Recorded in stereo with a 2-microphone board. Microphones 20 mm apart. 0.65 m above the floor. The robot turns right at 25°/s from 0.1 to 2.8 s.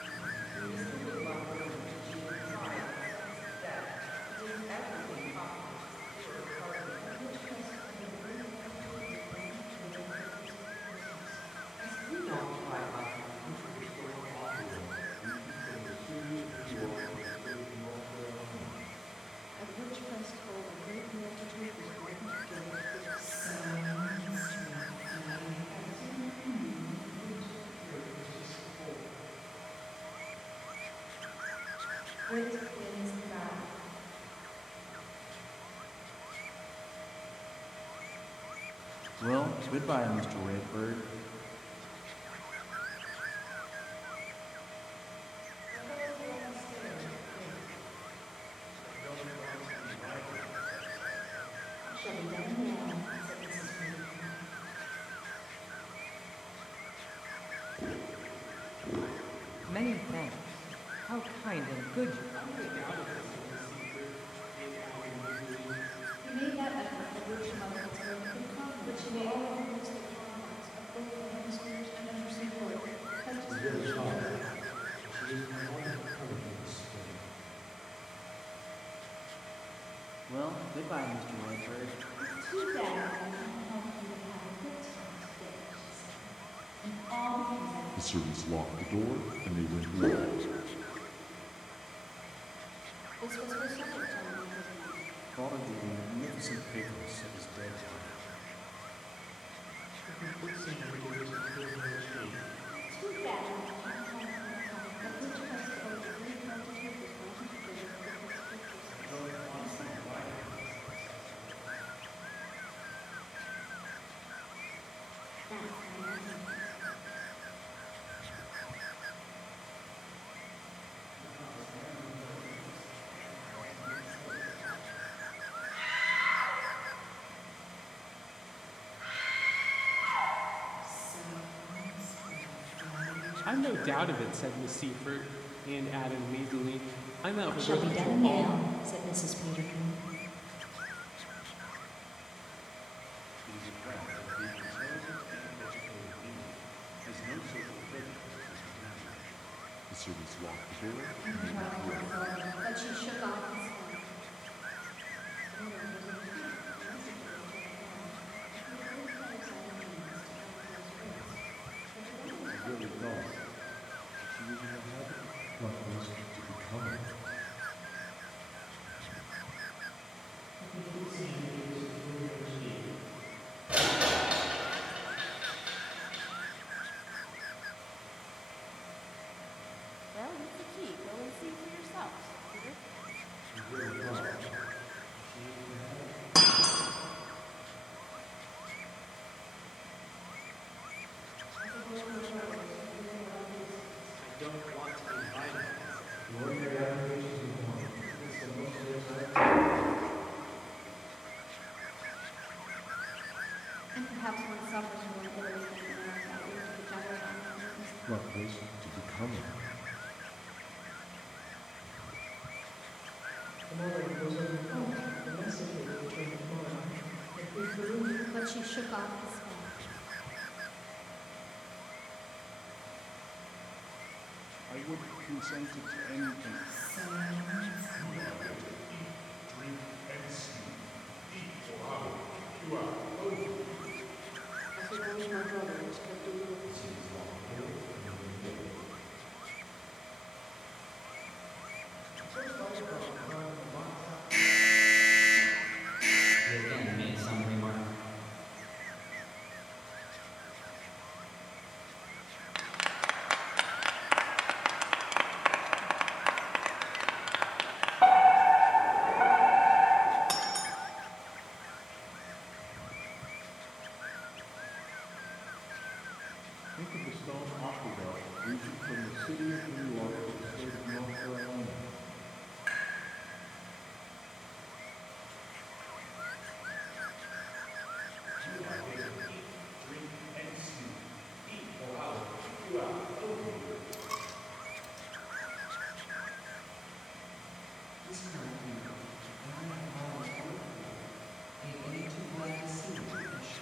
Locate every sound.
0.5 s a woman speaking: 150° left, 3 m; by 6.9 s 150° right, 3 m
7.0 s a woman speaking: 35° left (ahead or behind), 3 m
12.1 s a woman speaking: 35° right (ahead or behind), 1.7 m
13.4 s a man speaking: 5° left (ahead or behind), 1.6 m
19.6 s a woman speaking: 35° left (ahead or behind), 1.2 m
23.1 s a woman speaking: 25° right (ahead or behind), 3 m
25.7 s a woman speaking: 80° left, 3.5 m
32.3 s a woman speaking: 5° left (ahead or behind), 2.5 m
39.2 s a man speaking: centre (ahead or behind), 0.6 m
45.7 s a woman speaking: 20° left (ahead or behind), 2.5 m
48.8 s a man speaking: 55° right (ahead or behind), 3 m
51.8 s a woman speaking: 65° right (ahead or behind), 2 m
57.8 s tapping: 40° left (ahead or behind), 3.5 m
59.7 s a man speaking: 20° left (ahead or behind), 0.6 m
62.4 s a man speaking: 60° left (ahead or behind), 1.7 m
66.2 s a woman speaking: 45° right (ahead or behind), 1.5 m
68.3 s a woman speaking: 5° left (ahead or behind), 2.0 m
73.5 s a man speaking: 35° right (ahead or behind), 2.0 m
80.3 s a man speaking: 35° right (ahead or behind), 0.8 m
82.2 s a woman speaking: 20° right (ahead or behind), 1.6 m
88.0 s a man speaking: 15° right (ahead or behind), 0.6 m
90.0 s a whoosh: 40° right (ahead or behind), 1.6 m
93.2 s a woman speaking: 15° left (ahead or behind), 1.7 m
95.4 s a man speaking: 10° left (ahead or behind), 1.0 m
100.1 s a man speaking: 65° left (ahead or behind), 1.5 m
102.7 s a woman speaking: 60° left (ahead or behind), 2.5 m
105.0 s a woman speaking: 60° right (ahead or behind), 1.2 m
108.9 s a man speaking: 10° right (ahead or behind), 4 m
115.5 s a woman speaking: 65° left (ahead or behind), 1.5 m
121.2 s a man speaking: 45° right (ahead or behind), 4.5 m
125.7 s a scream: 10° right (ahead or behind), 2.5 m
130.8 s a woman speaking: 35° right (ahead or behind), 2.0 m
133.5 s a man speaking: 35° right (ahead or behind), 0.6 m
137.5 s a woman speaking: 25° left (ahead or behind), 1.4 m
143.5 s a man speaking: 5° left (ahead or behind), 1.2 m
149.9 s a man speaking: 5° left (ahead or behind), 0.6 m
151.2 s a woman speaking: 70° left (ahead or behind), 4.5 m
152.6 s a woman speaking: 35° right (ahead or behind), 1.5 m
155.5 s a woman speaking: 55° right (ahead or behind), 1.7 m
162.5 s a man speaking: 15° left (ahead or behind), 0.7 m
165.6 s a man speaking: 35° right (ahead or behind), 1.2 m
170.6 s a man speaking: 45° right (ahead or behind), 4 m
173.7 s a rattle: 75° right (ahead or behind), 2.5 m
180.1 s a woman speaking: 10° left (ahead or behind), 0.6 m
183.5 s a man speaking: 65° left (ahead or behind), 4 m
186.3 s breaking glass: centre (ahead or behind), 2.5 m
191.6 s a woman speaking: 70° left (ahead or behind), 3 m
194.2 s a man speaking: 30° left (ahead or behind), 1.5 m
196.3 s a man speaking: 55° left (ahead or behind), 2.5 m
199.3 s a clunk: 5° right (ahead or behind), 1.1 m
203.9 s a woman speaking: 40° left (ahead or behind), 1.2 m
208.1 s a man speaking: 30° left (ahead or behind), 0.6 m
213.7 s a woman speaking: 20° right (ahead or behind), 2 m
218.3 s a woman speaking: 20° right (ahead or behind), 1.0 m
224.7 s a man speaking: 15° right (ahead or behind), 0.6 m
226.7 s a woman speaking: 65° left (ahead or behind), 4.5 m
228.0 s a man speaking: 20° left (ahead or behind), 2.5 m
234.8 s a woman speaking: 5° left (ahead or behind), 1.5 m
236.7 s a man speaking: 65° right (ahead or behind), 3 m
242.2 s a man speaking: 65° left (ahead or behind), 2.5 m
244.3 s an alarm: 25° left (ahead or behind), 1.5 m
246.5 s a man speaking: 15° right (ahead or behind), 2 m
252.6 s a clap: 35° right (ahead or behind), 0.6 m
258.0 s a fire alarm: 45° right (ahead or behind), 2 m
260.3 s breaking glass: 5° left (ahead or behind), 0.8 m
266.8 s a man speaking: 35° left (ahead or behind), 0.9 m
272.7 s tapping: 15° right (ahead or behind), 3.5 m
278.4 s a man speaking: 70° right (ahead or behind), 3 m
283.9 s a dropped coin: 5° right (ahead or behind), 0.8 m
288.0 s a woman speaking: 15° left (ahead or behind), 4 m